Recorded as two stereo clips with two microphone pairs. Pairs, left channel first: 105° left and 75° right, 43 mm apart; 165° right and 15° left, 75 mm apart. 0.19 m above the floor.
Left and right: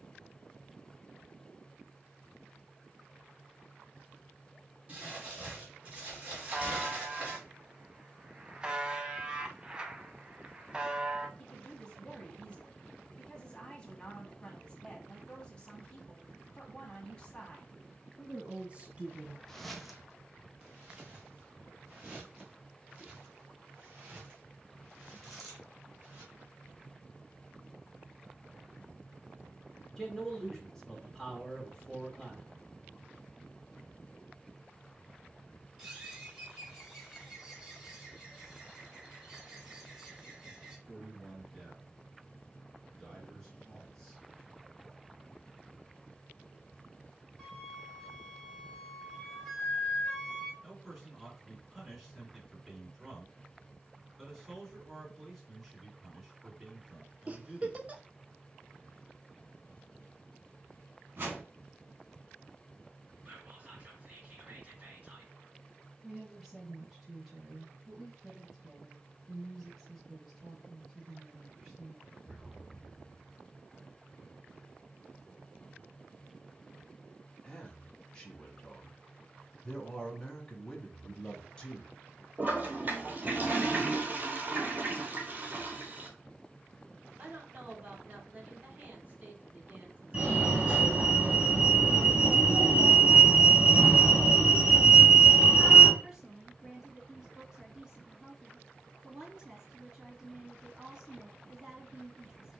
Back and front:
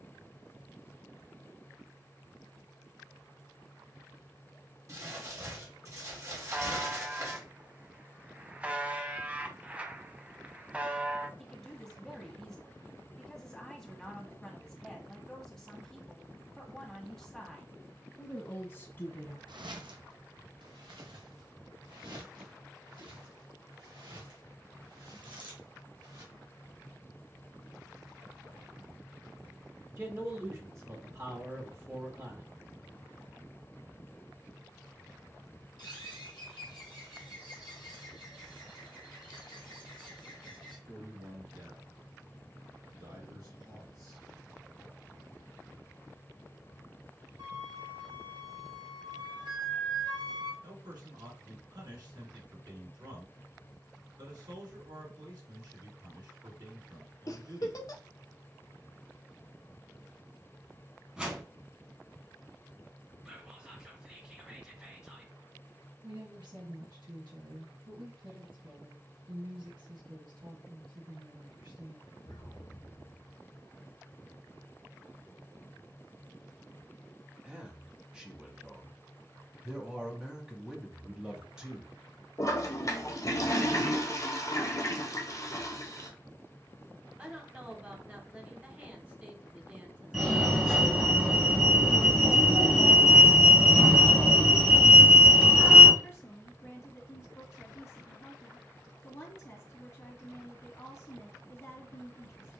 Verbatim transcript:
He could do this very easily, because his eyes were not on the front of his head like those of some people, but one on each side. What an old stupid eye. He had no illusions about the power of a forward eye. forty-one dead. Divers pulse. No person ought to be punished simply for being drunk, but a soldier or a policeman should be punished for being drunk on duty. We never said much to each other, but we cuddled together, and music's as good as talking, keeping you understand. And, she went on, there are American women who love it too. I don't know about not letting the hand stay for the dancing. Personally, granted that these books are decent and healthy, the one test to which I demand that they all submit is that of being interesting.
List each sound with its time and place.
4.9 s crumpling: 20° right, 2 m
6.5 s a buzzer: 40° right, 0.6 m
11.4 s a woman speaking: 120° left, 1.0 m
18.2 s a woman speaking: 120° right, 1.6 m
19.5 s footsteps: 25° left, 0.5 m; by 26.2 s 10° right, 4 m
25.2 s a dropped coin: 15° left, 2 m
30.0 s a man speaking: 25° left, 2.0 m
35.8 s a bird: 160° right, 1.9 m
40.9 s a man speaking: 20° left, 2.5 m
47.4 s a flute: 20° left, 1.2 m
50.6 s a man speaking: 10° left, 3 m
57.3 s a giggle: 130° right, 0.5 m
61.2 s a whoosh: 60° right, 1.6 m
63.2 s whispering: 60° right, 1.7 m
66.0 s a woman speaking: 10° left, 3 m
72.2 s an explosion: 160° right, 1.1 m
77.4 s a man speaking: 80° left, 1.0 m
82.4 s a toilet flushing: 125° right, 0.9 m
87.2 s a woman speaking: 50° right, 1.3 m
90.1 s a fire alarm: 60° right, 2.5 m
96.0 s a woman speaking: 140° right, 2.0 m